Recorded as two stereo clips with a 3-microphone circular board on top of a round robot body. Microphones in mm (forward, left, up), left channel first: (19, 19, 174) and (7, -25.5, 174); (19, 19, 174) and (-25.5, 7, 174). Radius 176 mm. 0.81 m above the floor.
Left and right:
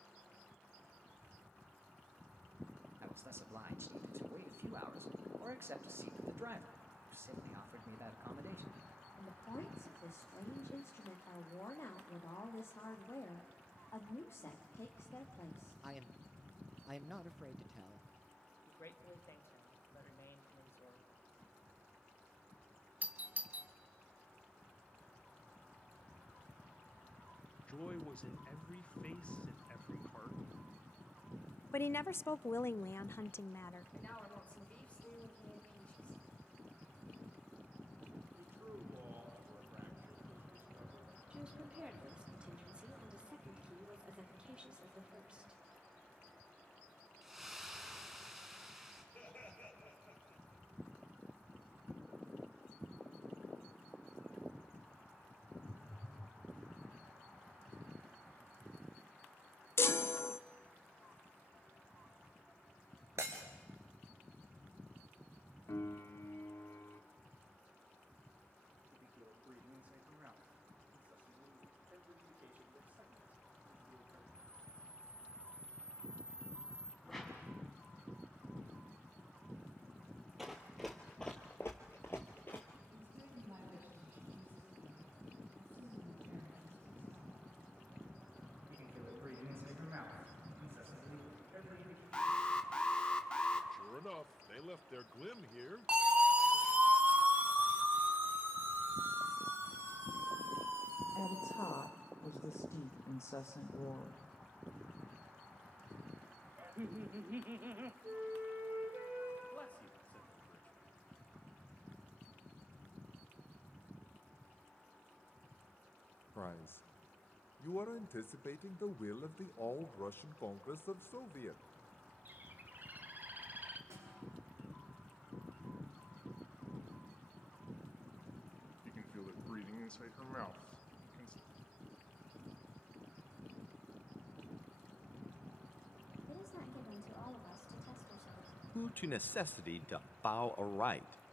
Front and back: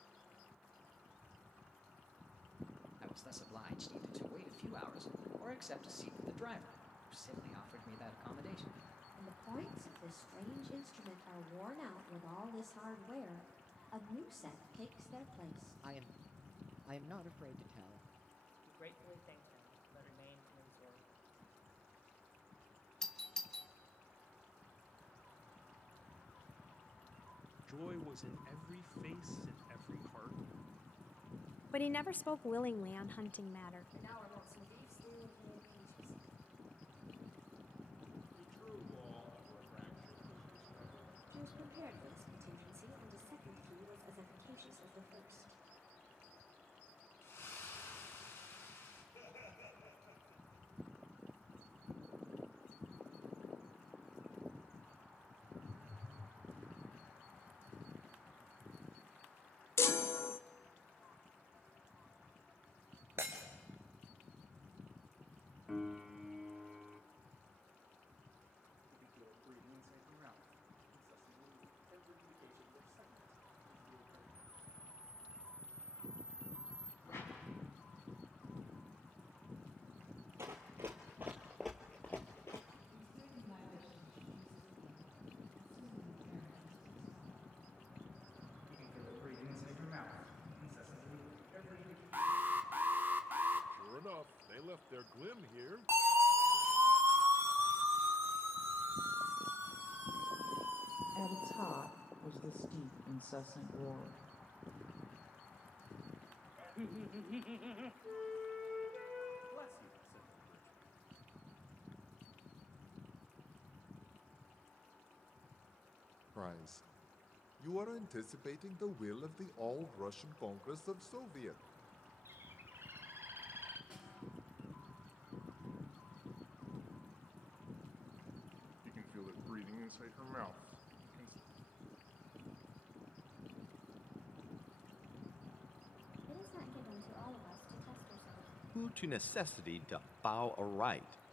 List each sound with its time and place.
3.0 s a man speaking: 85° right, 1.9 m
9.2 s a woman speaking: 105° left, 1.6 m
15.8 s a man speaking: straight behind, 0.8 m
18.7 s a man speaking: 50° left, 1.6 m
23.0 s a doorbell: 60° right, 1.5 m
27.7 s a man speaking: 120° left, 0.9 m
31.7 s a woman speaking: 60° left, 0.5 m
33.9 s a woman speaking: 15° left, 5 m
38.4 s a man speaking: 65° right, 2.5 m
41.3 s a woman speaking: 170° right, 2.5 m
47.2 s a splash: 20° right, 2 m
49.1 s laughter: 15° left, 6 m
55.7 s a phone buzzing: 50° left, 1.5 m
59.8 s a chime: 40° left, 0.6 m
63.2 s breaking glass: 130° right, 1.4 m
65.7 s a piano: 105° left, 1.4 m
68.9 s a man speaking: 150° right, 2.5 m
74.3 s a camera shutter: 175° right, 1.6 m
77.0 s a whoosh: 10° right, 7 m
80.4 s running footsteps: 170° left, 1.1 m; by 82.7 s 30° left, 0.9 m
82.9 s a woman speaking: 65° right, 8 m
88.7 s a man speaking: 70° right, 6 m
92.1 s an alarm: 145° left, 1.4 m
93.7 s a man speaking: 160° left, 0.8 m
95.9 s a siren: 175° right, 3 m; by 101.9 s 115° right, 4.5 m
101.2 s a woman speaking: 70° left, 1.2 m
106.6 s laughter: 100° right, 1.0 m
108.0 s a flute: 60° right, 5 m
109.5 s a man speaking: 20° left, 3 m
116.3 s a man speaking: 95° left, 1.0 m
122.2 s a bird: 145° right, 1.6 m
123.9 s a snare drum: 95° right, 9 m
128.8 s a man speaking: 140° left, 1.5 m
136.3 s a woman speaking: 70° left, 3 m
138.8 s a man speaking: 55° left, 0.7 m